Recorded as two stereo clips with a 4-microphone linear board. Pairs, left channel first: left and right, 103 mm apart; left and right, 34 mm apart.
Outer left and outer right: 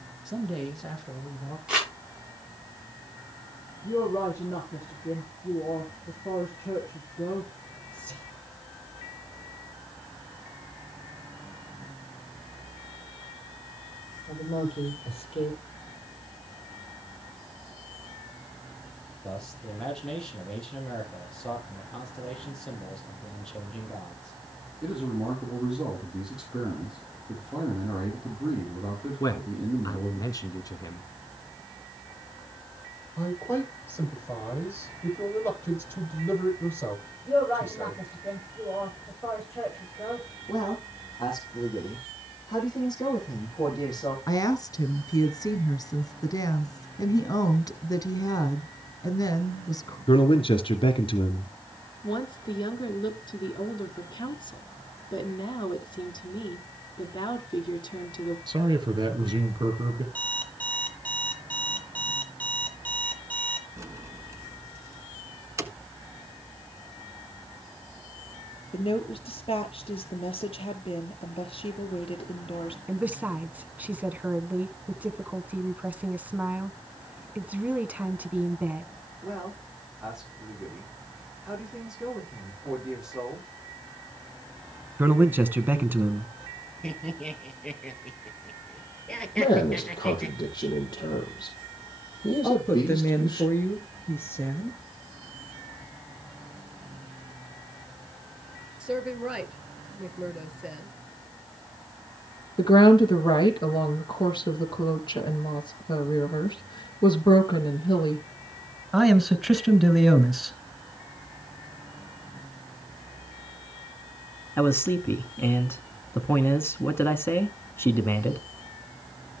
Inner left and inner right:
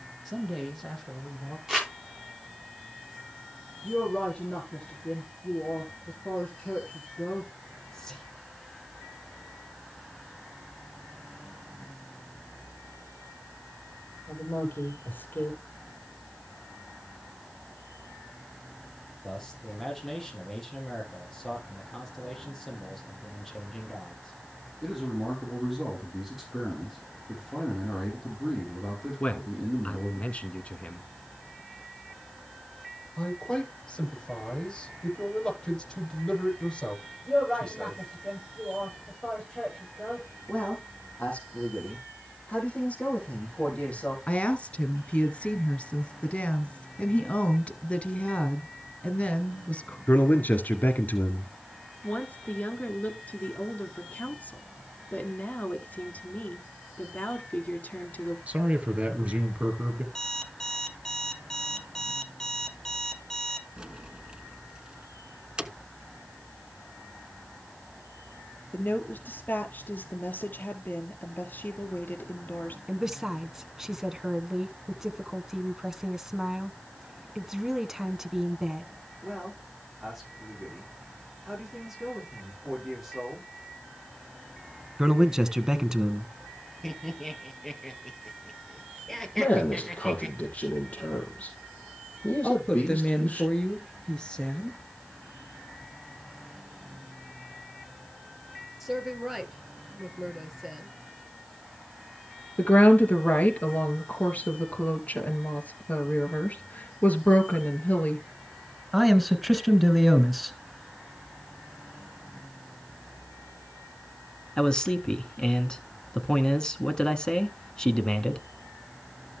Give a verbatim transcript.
Some days after we walked. You're right enough, Mister Jim. You are, as far as churches go. See. And the monkey escaped. Thus, the imagination of ancient America sought in the constellation symbols of the unchanging gods. It is a remarkable result of these experiments that firemen are able to breathe without difficulty well, in the middle of... Well, I mentioned you to him. I quite sympathise with your reluctance to deliver it yourself. You're right enough, Mister Jim. You are, as far as churches go. Well, asked Legally, how do things go with him, poor dear soul? I asked him if he had seen her since the dance, and he owned that he had, and then was... Colonel Winchester beckoned to him. Once the younger looked to the older for counsel, but now it seemed to me the bowed figure turned to the... Sorry for that, resumed Perker. The note was dispatched as the message had been, and Bathsheba waited indoors. And besides, she said hurriedly, with difficulty repressing a smile, it's really time to be in bed. Well, asked Goody, how do things go with him, poor dear soul? Colonel Winchester beckoned to him. There's contradiction in terms. I'll put them in for you, he said. Serve him right, McMurdo said. The ground to the right, along the course of the Colocha and Mosca rivers, was broken and hilly. I am Sir Tristram de Leonis. I was sleepy, and, the point is, what did I say? She demanded.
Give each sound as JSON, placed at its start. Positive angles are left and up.
{"t": 0.2, "sound": "a man speaking", "side_deg": -5, "distance_m": 4.5}
{"t": 1.7, "sound": "crumpling", "side_deg": -10, "distance_m": 9.5}
{"t": 3.8, "sound": "a woman speaking", "side_deg": 30, "distance_m": 3.0}
{"t": 7.9, "sound": "whispering", "side_deg": 15, "distance_m": 7.5}
{"t": 14.3, "sound": "a woman speaking", "side_deg": 65, "distance_m": 4.5}
{"t": 19.2, "sound": "a man speaking", "side_deg": 10, "distance_m": 4.5}
{"t": 24.8, "sound": "a man speaking", "side_deg": -5, "distance_m": 5.0}
{"t": 29.2, "sound": "a man speaking", "side_deg": 35, "distance_m": 1.3}
{"t": 33.2, "sound": "a man speaking", "side_deg": 20, "distance_m": 7.0}
{"t": 37.2, "sound": "a woman speaking", "side_deg": 20, "distance_m": 9.0}
{"t": 40.5, "sound": "a man speaking", "side_deg": 40, "distance_m": 5.0}
{"t": 44.3, "sound": "a woman speaking", "side_deg": 35, "distance_m": 1.7}
{"t": 50.1, "sound": "a man speaking", "side_deg": 55, "distance_m": 1.9}
{"t": 52.0, "sound": "a woman speaking", "side_deg": 50, "distance_m": 1.9}
{"t": 58.5, "sound": "a man speaking", "side_deg": -45, "distance_m": 2.5}
{"t": 60.1, "sound": "an alarm clock", "side_deg": 15, "distance_m": 2.0}
{"t": 63.8, "sound": "keys jangling", "side_deg": -25, "distance_m": 1.3}
{"t": 68.7, "sound": "a woman speaking", "side_deg": 65, "distance_m": 3.0}
{"t": 72.9, "sound": "a woman speaking", "side_deg": -15, "distance_m": 1.1}
{"t": 79.2, "sound": "a man speaking", "side_deg": -5, "distance_m": 7.5}
{"t": 85.0, "sound": "a man speaking", "side_deg": -20, "distance_m": 1.0}
{"t": 86.8, "sound": "laughter", "side_deg": 10, "distance_m": 3.0}
{"t": 89.4, "sound": "a man speaking", "side_deg": 40, "distance_m": 5.5}
{"t": 92.4, "sound": "a woman speaking", "side_deg": 20, "distance_m": 2.5}
{"t": 98.8, "sound": "a woman speaking", "side_deg": -5, "distance_m": 2.5}
{"t": 102.6, "sound": "a woman speaking", "side_deg": 50, "distance_m": 2.5}
{"t": 108.9, "sound": "a man speaking", "side_deg": 0, "distance_m": 1.6}
{"t": 114.6, "sound": "a man speaking", "side_deg": 25, "distance_m": 1.3}